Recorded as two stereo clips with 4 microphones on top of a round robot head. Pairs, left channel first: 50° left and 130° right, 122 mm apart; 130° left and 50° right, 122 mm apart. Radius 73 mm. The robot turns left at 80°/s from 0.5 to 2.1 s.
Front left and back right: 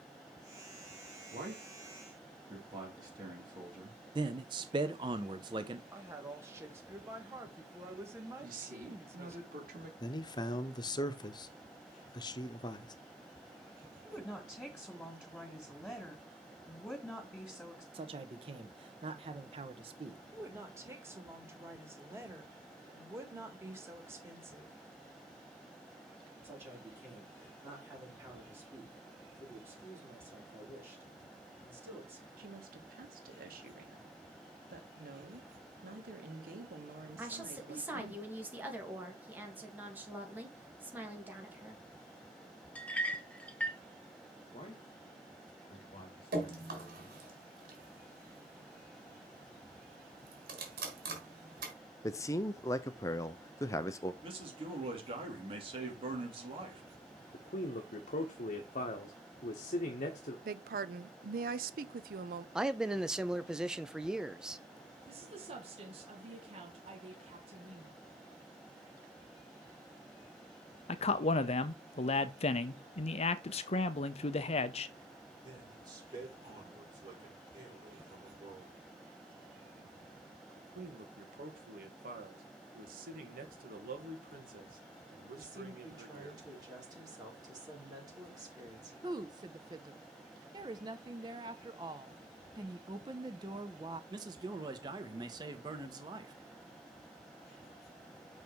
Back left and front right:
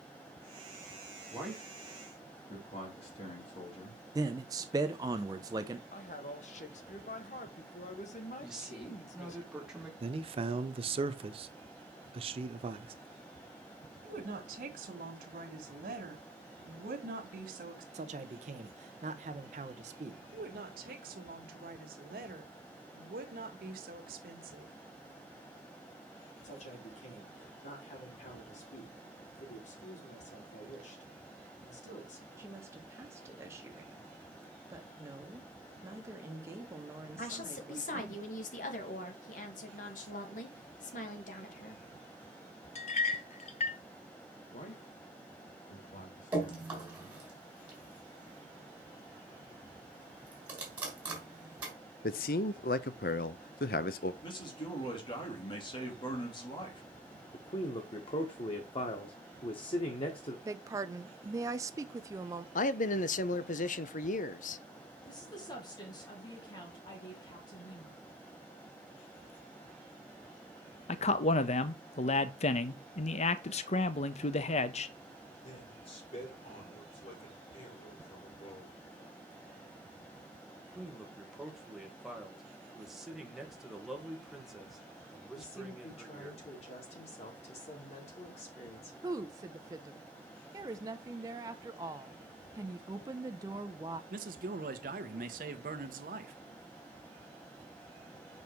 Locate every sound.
1.3 s a man speaking: 125° right, 4.5 m; by 4.0 s 170° left, 4.5 m
4.2 s a man speaking: 100° right, 0.6 m
5.9 s a woman speaking: 160° left, 1.4 m
8.4 s a woman speaking: 135° right, 3 m
10.0 s a man speaking: 5° right, 0.9 m
14.0 s a woman speaking: 35° right, 1.7 m
17.9 s a man speaking: 85° right, 0.9 m
20.3 s a woman speaking: 60° right, 1.7 m
26.4 s a man speaking: 160° left, 4 m
32.4 s a woman speaking: 120° right, 2.0 m
37.2 s a woman speaking: 155° left, 1.9 m
42.8 s a clink: 130° left, 0.6 m
44.5 s a man speaking: 100° left, 2 m
46.3 s dripping: 130° right, 3.5 m
52.0 s a man speaking: 120° left, 0.5 m
54.2 s a man speaking: straight behind, 3 m
57.3 s a man speaking: 80° left, 1.1 m
60.5 s a woman speaking: 120° right, 0.6 m
62.5 s a man speaking: 145° left, 0.7 m
65.1 s a woman speaking: 175° right, 1.8 m
70.9 s a man speaking: 90° left, 0.6 m
75.4 s a man speaking: 175° left, 5.5 m
80.6 s a man speaking: 140° right, 1.8 m
85.3 s a woman speaking: 170° left, 4.5 m
89.0 s a woman speaking: 95° right, 0.6 m
94.1 s a man speaking: 70° right, 1.1 m